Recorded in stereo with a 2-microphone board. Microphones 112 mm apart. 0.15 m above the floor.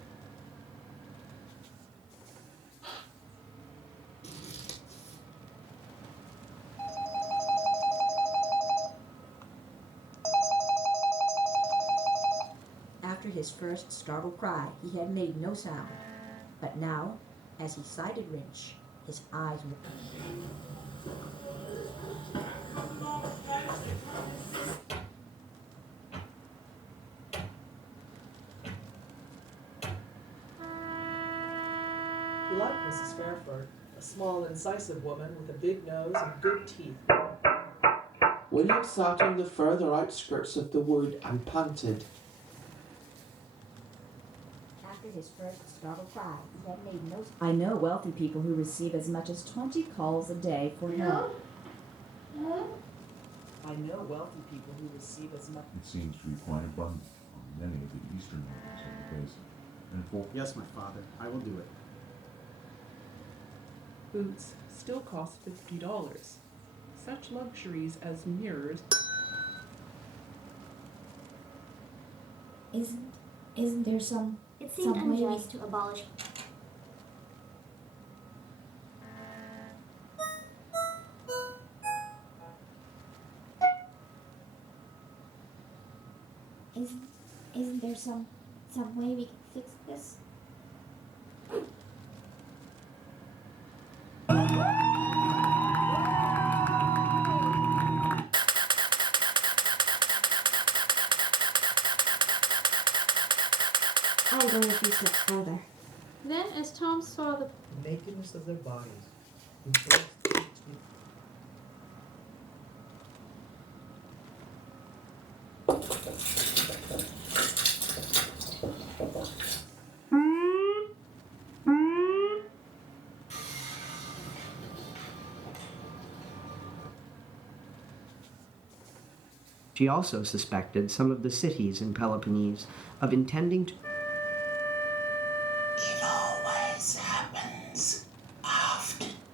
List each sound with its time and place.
2.8 s a gasp: 5° left (ahead or behind), 3.5 m
4.2 s scissors: 80° left, 3 m
6.8 s a phone ringing: 20° left (ahead or behind), 0.7 m
13.0 s a woman speaking: 40° left (ahead or behind), 2 m
19.8 s a zipper: 50° left (ahead or behind), 1.4 m
23.8 s a cupboard door: 70° left (ahead or behind), 5 m
30.6 s a trumpet: 45° right (ahead or behind), 2 m
32.5 s a woman speaking: 70° left (ahead or behind), 4.5 m
36.1 s hammering: 40° left (ahead or behind), 3 m
38.5 s a woman speaking: 70° left (ahead or behind), 5.5 m
44.8 s a woman speaking: 25° left (ahead or behind), 2 m
47.4 s a woman speaking: 10° left (ahead or behind), 2.5 m
50.9 s a child speaking: 5° right (ahead or behind), 1.4 m
53.6 s a woman speaking: 60° left (ahead or behind), 4 m
55.7 s a man speaking: 45° left (ahead or behind), 2.0 m
60.3 s a man speaking: 30° left (ahead or behind), 1.5 m
64.1 s a woman speaking: 20° right (ahead or behind), 2.5 m
68.9 s a bell: 50° right (ahead or behind), 1.2 m
72.7 s a woman speaking: 50° right (ahead or behind), 2.5 m
74.6 s a woman speaking: 15° right (ahead or behind), 1.3 m
76.2 s a camera shutter: 55° right (ahead or behind), 2 m
80.2 s a ringtone: 40° left (ahead or behind), 3 m
83.6 s a flute: 30° left (ahead or behind), 0.7 m
86.8 s a woman speaking: 70° left (ahead or behind), 4.5 m
91.5 s a whoosh: 15° right (ahead or behind), 0.9 m
94.3 s a clap: 15° left (ahead or behind), 0.9 m
98.3 s a camera shutter: 45° right (ahead or behind), 0.6 m
104.3 s a woman speaking: 50° left (ahead or behind), 1.7 m
106.2 s a woman speaking: 40° left (ahead or behind), 1.8 m
107.7 s a man speaking: 40° left (ahead or behind), 3 m
109.7 s tape being pulled: 25° left (ahead or behind), 0.5 m
115.7 s chewing: 50° left (ahead or behind), 5 m
120.1 s an alarm: 15° left (ahead or behind), 1.5 m
123.3 s sawing: 85° left, 3 m
129.8 s a man speaking: 10° right (ahead or behind), 1.0 m
133.8 s a flute: 20° left (ahead or behind), 0.6 m
135.8 s whispering: 70° left (ahead or behind), 3.5 m